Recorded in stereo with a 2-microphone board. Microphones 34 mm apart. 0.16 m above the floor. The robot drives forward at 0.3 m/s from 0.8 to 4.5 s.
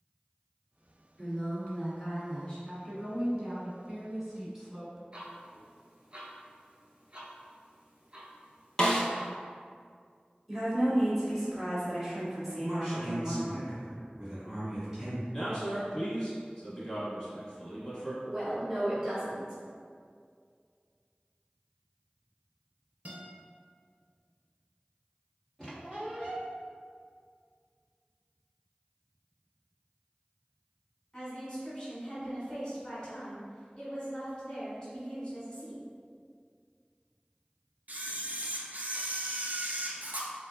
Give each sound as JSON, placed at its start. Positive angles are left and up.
{"t": 1.2, "sound": "a woman speaking", "side_deg": 30, "distance_m": 1.9}
{"t": 2.7, "sound": "a woman speaking", "side_deg": 0, "distance_m": 1.3}
{"t": 5.1, "sound": "ticking", "side_deg": -30, "distance_m": 0.7}
{"t": 8.8, "sound": "a snare drum", "side_deg": 25, "distance_m": 0.6}
{"t": 10.5, "sound": "a woman speaking", "side_deg": 0, "distance_m": 1.6}
{"t": 12.6, "sound": "a man speaking", "side_deg": -20, "distance_m": 1.5}
{"t": 15.3, "sound": "a man speaking", "side_deg": 15, "distance_m": 1.1}
{"t": 18.2, "sound": "a woman speaking", "side_deg": -5, "distance_m": 1.9}
{"t": 23.1, "sound": "a guitar", "side_deg": -50, "distance_m": 1.0}
{"t": 25.6, "sound": "a squeak", "side_deg": 15, "distance_m": 1.1}
{"t": 31.1, "sound": "a woman speaking", "side_deg": 30, "distance_m": 1.5}
{"t": 37.9, "sound": "a camera shutter", "side_deg": -60, "distance_m": 0.5}